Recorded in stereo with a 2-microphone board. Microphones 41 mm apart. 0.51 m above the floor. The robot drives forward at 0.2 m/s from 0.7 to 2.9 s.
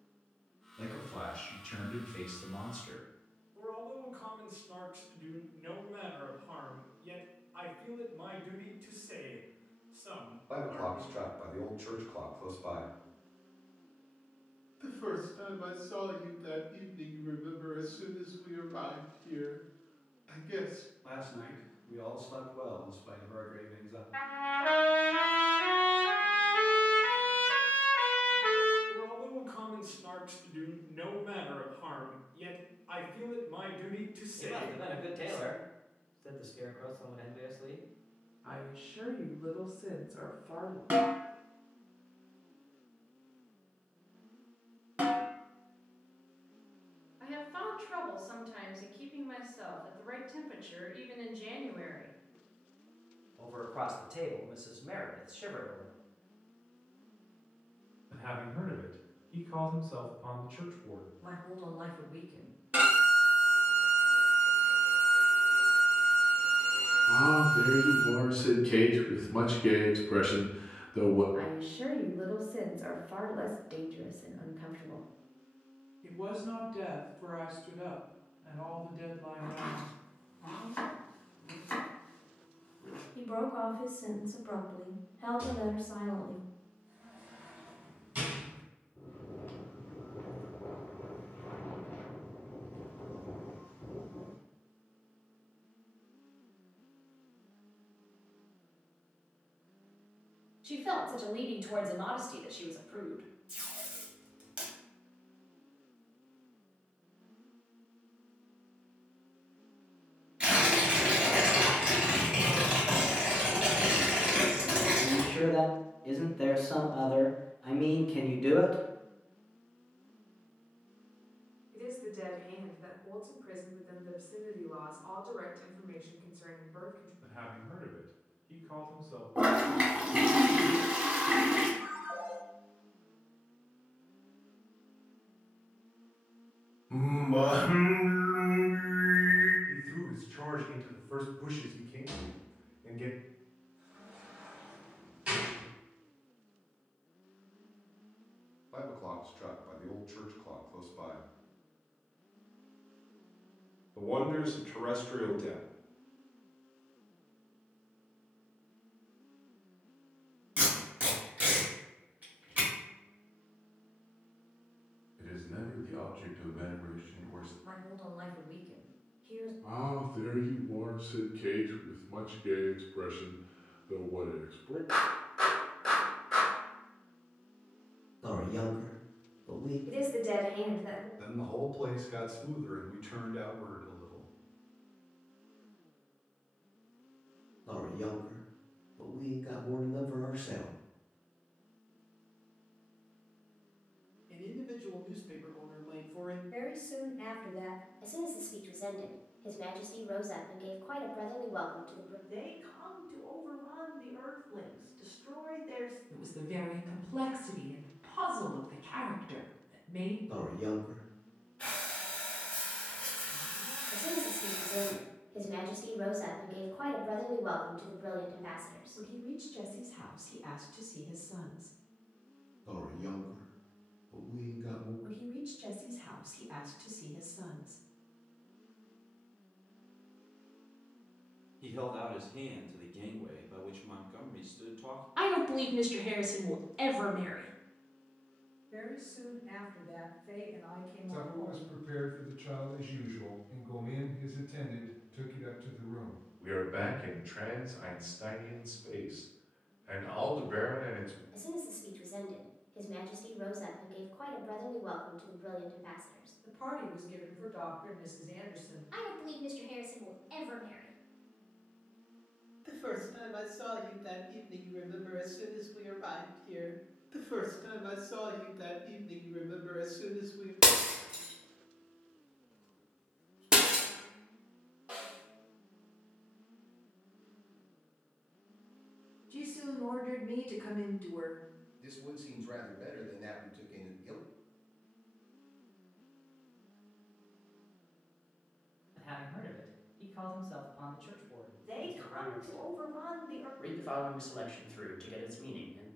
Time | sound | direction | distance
0.8 | a man speaking | 10° left (ahead or behind) | 1.4 m
3.5 | a man speaking | 60° right (ahead or behind) | 1.5 m
10.5 | a man speaking | 65° right (ahead or behind) | 1.6 m
14.8 | a man speaking | 25° left (ahead or behind) | 1.2 m
21.0 | a man speaking | 20° left (ahead or behind) | 1.2 m
24.1 | a trumpet | 50° left (ahead or behind) | 0.6 m
28.9 | a man speaking | 30° right (ahead or behind) | 0.8 m
34.4 | a man speaking | 5° left (ahead or behind) | 1.1 m
38.4 | a woman speaking | 15° right (ahead or behind) | 1.0 m
40.9 | a snare drum | 65° right (ahead or behind) | 1.0 m
45.0 | a snare drum | 50° right (ahead or behind) | 1.0 m
47.2 | a woman speaking | 25° right (ahead or behind) | 0.8 m
53.4 | a man speaking | 25° right (ahead or behind) | 0.8 m
58.1 | a man speaking | 40° right (ahead or behind) | 1.8 m
61.2 | a woman speaking | 55° right (ahead or behind) | 1.7 m
62.7 | a violin | 40° right (ahead or behind) | 1.7 m
67.1 | a man speaking | 15° left (ahead or behind) | 0.8 m
71.3 | a woman speaking | 35° right (ahead or behind) | 0.8 m
76.0 | a woman speaking | 10° right (ahead or behind) | 1.0 m
79.4 | chopping | 40° left (ahead or behind) | 1.4 m
83.2 | a woman speaking | 35° left (ahead or behind) | 1.0 m
85.4 | a rattle | 60° right (ahead or behind) | 1.7 m
89.0 | snoring | 70° left (ahead or behind) | 0.9 m
100.6 | a woman speaking | 25° right (ahead or behind) | 1.2 m
103.5 | tape being pulled | 35° right (ahead or behind) | 1.1 m
110.4 | tearing paper | 25° right (ahead or behind) | 1.6 m
115.0 | a man speaking | centre (ahead or behind) | 0.7 m
121.7 | a woman speaking | 55° right (ahead or behind) | 1.8 m
127.2 | a man speaking | 25° right (ahead or behind) | 1.3 m
129.3 | a toilet flushing | 35° right (ahead or behind) | 0.6 m
131.8 | a ringtone | 45° right (ahead or behind) | 0.6 m
136.9 | singing | 25° left (ahead or behind) | 0.7 m
139.7 | a man speaking | 5° right (ahead or behind) | 1.3 m
142.1 | a rattle | 45° right (ahead or behind) | 1.5 m
148.7 | a man speaking | 5° left (ahead or behind) | 0.8 m
154.0 | a man speaking | 20° left (ahead or behind) | 0.9 m
160.6 | tape being pulled | 45° right (ahead or behind) | 1.4 m
165.2 | a man speaking | 40° right (ahead or behind) | 1.6 m
167.6 | a woman speaking | 30° right (ahead or behind) | 0.9 m
169.6 | a man speaking | 50° right (ahead or behind) | 1.0 m
174.9 | a clap | 5° left (ahead or behind) | 1.5 m
178.2 | a man speaking | 10° right (ahead or behind) | 1.8 m
179.9 | a woman speaking | 35° right (ahead or behind) | 1.6 m
181.2 | a man speaking | 15° right (ahead or behind) | 1.1 m
187.7 | a man speaking | 30° left (ahead or behind) | 0.8 m
194.3 | a man speaking | 15° right (ahead or behind) | 0.7 m
196.5 | a woman speaking | 25° left (ahead or behind) | 0.7 m
198.0 | a woman speaking | 30° left (ahead or behind) | 0.8 m
202.3 | a woman speaking | 30° right (ahead or behind) | 1.5 m
206.1 | a woman speaking | 40° right (ahead or behind) | 0.9 m
210.3 | a man speaking | 35° right (ahead or behind) | 1.4 m
211.6 | breathing | 30° left (ahead or behind) | 1.2 m
213.9 | a woman speaking | 25° right (ahead or behind) | 1.4 m
218.9 | a woman speaking | 15° right (ahead or behind) | 1.7 m
222.7 | a man speaking | 5° right (ahead or behind) | 1.8 m
225.0 | a woman speaking | 40° right (ahead or behind) | 1.1 m
231.6 | a man speaking | 50° right (ahead or behind) | 1.0 m
235.2 | a woman speaking | 15° right (ahead or behind) | 0.6 m
238.7 | a woman speaking | centre (ahead or behind) | 1.3 m
241.1 | a man speaking | 35° right (ahead or behind) | 1.8 m
246.4 | a man speaking | 45° right (ahead or behind) | 1.8 m
251.3 | a woman speaking | 20° left (ahead or behind) | 0.9 m
256.4 | a woman speaking | 5° left (ahead or behind) | 1.3 m
258.9 | a woman speaking | 15° right (ahead or behind) | 1.0 m
262.6 | a man speaking | 20° right (ahead or behind) | 0.8 m
267.1 | a man speaking | centre (ahead or behind) | 0.8 m
270.6 | breaking glass | 20° right (ahead or behind) | 0.8 m
274.9 | a snare drum | 40° right (ahead or behind) | 1.2 m
279.3 | a woman speaking | 50° left (ahead or behind) | 1.0 m
281.8 | a man speaking | 30° right (ahead or behind) | 0.9 m
288.9 | a man speaking | 10° right (ahead or behind) | 1.5 m
291.6 | a woman speaking | 40° right (ahead or behind) | 1.3 m
293.6 | a man speaking | 20° left (ahead or behind) | 0.9 m